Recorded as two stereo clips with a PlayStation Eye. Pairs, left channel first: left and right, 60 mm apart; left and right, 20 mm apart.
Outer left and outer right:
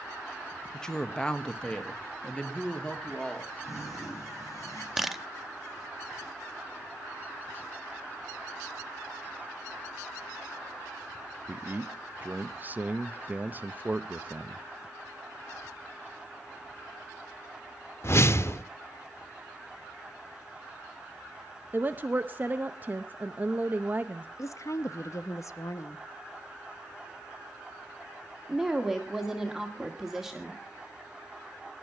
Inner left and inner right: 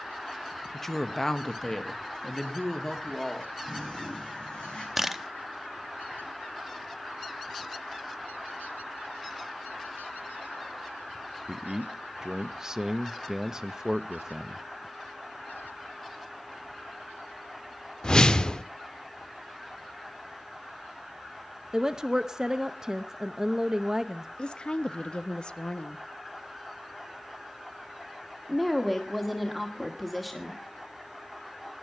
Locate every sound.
0.7 s a woman speaking: 10° left (ahead or behind), 0.9 m; by 3.5 s 20° left (ahead or behind), 2.5 m
3.6 s a toilet flushing: 60° left (ahead or behind), 6.5 m
5.0 s a camera shutter: 5° right (ahead or behind), 0.7 m
11.5 s a man speaking: 30° right (ahead or behind), 0.6 m
18.0 s a whoosh: 45° left (ahead or behind), 0.6 m
21.7 s a woman speaking: 30° right (ahead or behind), 0.7 m
24.4 s a woman speaking: 55° left (ahead or behind), 0.7 m
28.5 s a woman speaking: 5° right (ahead or behind), 1.7 m